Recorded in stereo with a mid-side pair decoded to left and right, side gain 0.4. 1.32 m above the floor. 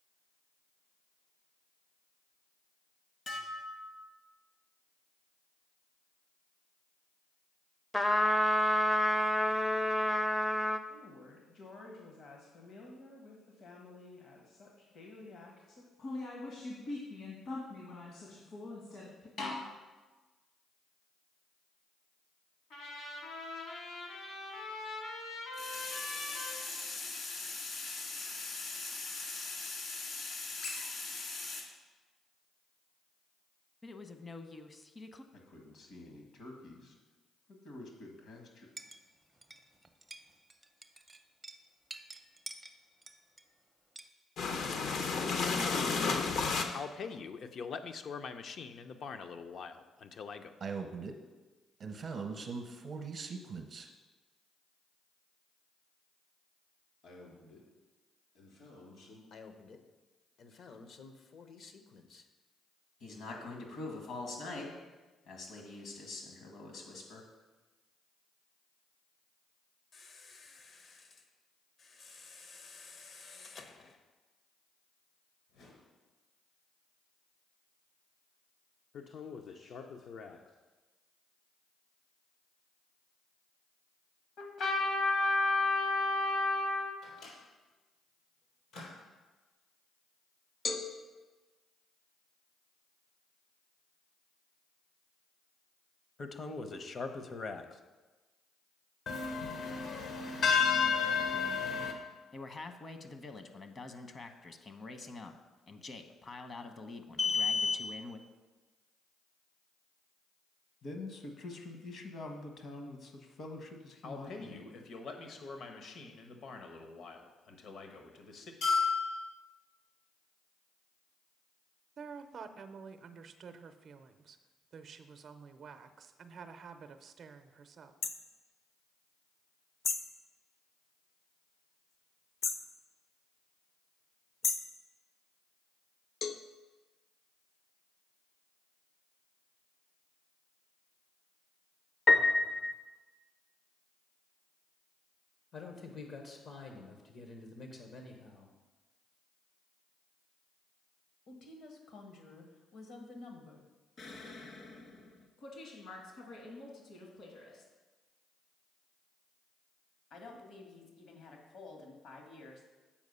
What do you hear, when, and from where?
3.3 s dishes clattering: 60° left, 1.3 m
7.9 s a trumpet: 10° left, 0.5 m
10.9 s a woman speaking: 60° left, 1.4 m
16.0 s a woman speaking: 60° left, 1.9 m
19.4 s a snare drum: 65° left, 3.5 m
22.7 s a trumpet: 70° left, 2.5 m
25.5 s a running tap: 55° left, 1.7 m
30.6 s a squeak: 65° left, 2 m
33.8 s a woman speaking: 25° left, 0.8 m
35.3 s a man speaking: 65° left, 1.9 m
38.8 s a clink: 25° right, 0.6 m
44.4 s breathing: 65° left, 0.9 m
46.7 s a man speaking: 55° left, 0.6 m
50.6 s a man speaking: 65° right, 0.8 m
57.0 s a man speaking: 65° left, 3 m
59.3 s a man speaking: 60° left, 0.9 m
63.0 s a man speaking: 70° left, 2 m
69.9 s a squeak: 50° left, 0.9 m
75.5 s a whoosh: 70° left, 3.5 m
78.9 s a man speaking: 60° left, 0.6 m
84.4 s a trumpet: 65° left, 1.6 m
87.0 s a microwave: 65° left, 3.5 m
90.7 s a cowbell: 40° left, 0.9 m
96.2 s a man speaking: 40° left, 0.9 m
99.1 s a bell: 65° left, 1.1 m
102.3 s a man speaking: 35° left, 0.9 m
107.2 s an alarm: 35° left, 0.6 m
110.8 s a man speaking: 55° left, 1.3 m
114.0 s a man speaking: 60° left, 1.1 m
118.6 s a bell: 65° left, 3.5 m
122.0 s a woman speaking: 60° right, 0.5 m
128.0 s hammering: 50° left, 0.7 m
136.2 s a cowbell: 55° left, 0.5 m
142.1 s a piano: 50° left, 0.7 m
145.5 s a man speaking: 60° left, 1.1 m
151.3 s a woman speaking: 70° left, 1.6 m
154.0 s an explosion: 50° left, 1.6 m
155.4 s a woman speaking: 65° left, 2.5 m
160.1 s a woman speaking: 70° left, 2.0 m